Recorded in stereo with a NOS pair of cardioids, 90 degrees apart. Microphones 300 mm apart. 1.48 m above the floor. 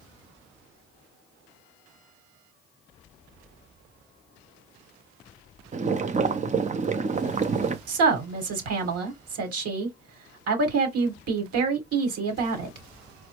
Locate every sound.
5.7 s boiling: 25° right, 0.6 m
7.9 s a woman speaking: 60° right, 1.2 m